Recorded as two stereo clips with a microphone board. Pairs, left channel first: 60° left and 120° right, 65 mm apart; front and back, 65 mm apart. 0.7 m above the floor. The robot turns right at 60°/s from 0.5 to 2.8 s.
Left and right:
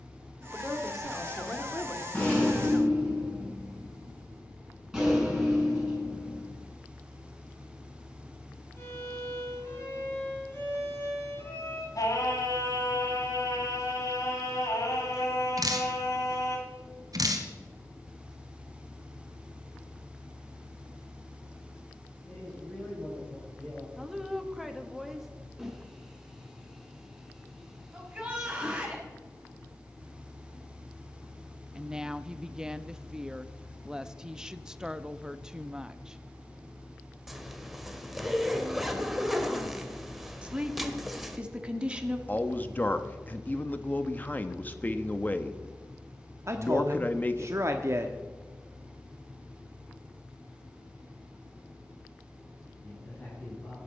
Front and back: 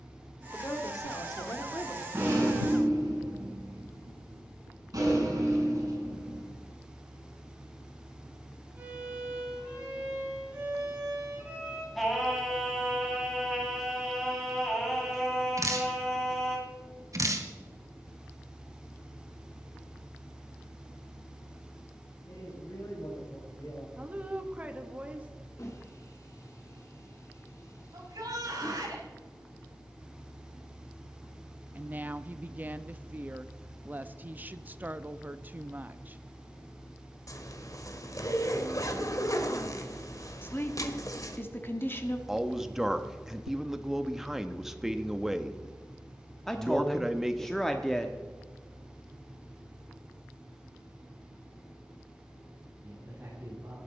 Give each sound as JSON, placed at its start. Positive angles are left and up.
{"t": 0.5, "sound": "a woman speaking", "azimuth_deg": -55, "distance_m": 1.7}
{"t": 2.1, "sound": "a rattle", "azimuth_deg": 120, "distance_m": 8.5}
{"t": 8.8, "sound": "a violin", "azimuth_deg": 115, "distance_m": 8.5}
{"t": 11.9, "sound": "singing", "azimuth_deg": 90, "distance_m": 4.0}
{"t": 15.6, "sound": "dripping", "azimuth_deg": -145, "distance_m": 2.5}
{"t": 22.3, "sound": "a man speaking", "azimuth_deg": -15, "distance_m": 5.5}
{"t": 24.0, "sound": "a woman speaking", "azimuth_deg": 160, "distance_m": 1.2}
{"t": 25.6, "sound": "a whoosh", "azimuth_deg": -35, "distance_m": 1.9}
{"t": 27.9, "sound": "a shout", "azimuth_deg": 170, "distance_m": 5.5}
{"t": 31.8, "sound": "a woman speaking", "azimuth_deg": 175, "distance_m": 0.6}
{"t": 37.3, "sound": "a zipper", "azimuth_deg": -30, "distance_m": 1.7}
{"t": 40.4, "sound": "a woman speaking", "azimuth_deg": -50, "distance_m": 1.6}
{"t": 42.3, "sound": "a man speaking", "azimuth_deg": 105, "distance_m": 1.1}
{"t": 46.5, "sound": "a man speaking", "azimuth_deg": -85, "distance_m": 1.0}
{"t": 52.8, "sound": "a man speaking", "azimuth_deg": 125, "distance_m": 6.5}